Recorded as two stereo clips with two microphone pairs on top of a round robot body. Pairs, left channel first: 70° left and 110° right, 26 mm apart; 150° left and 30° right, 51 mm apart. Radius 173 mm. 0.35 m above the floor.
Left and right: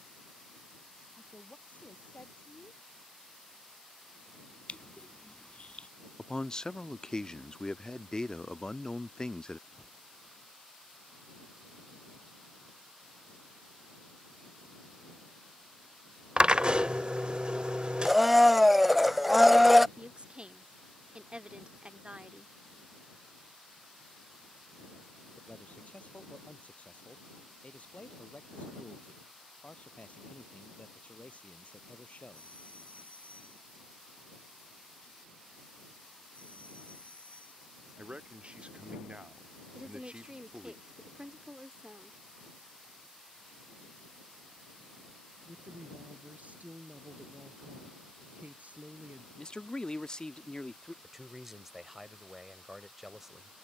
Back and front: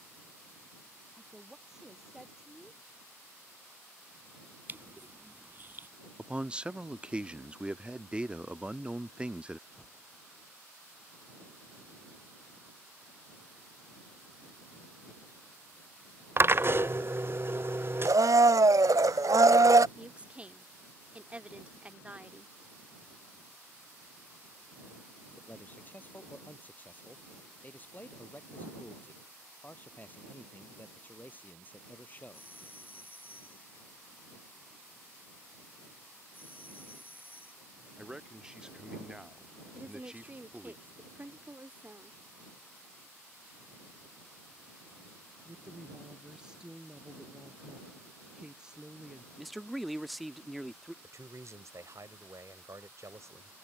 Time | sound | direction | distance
1.1 | a woman speaking | 55° left | ?
4.7 | crushing | 25° left | ?
6.2 | a man speaking | 25° left | ?
9.7 | a whoosh | 75° left | ?
16.4 | a drill | 65° right | ?
18.1 | a blender | 30° right | ?
20.0 | a woman speaking | 85° right | ?
25.4 | a man speaking | 95° left | ?
32.3 | a doorbell | 100° left | ?
38.0 | a man speaking | 100° right | ?
39.8 | a woman speaking | 65° right | ?
45.5 | a woman speaking | 105° right | ?
49.4 | a man speaking | 60° left | ?
51.0 | a man speaking | 35° right | ?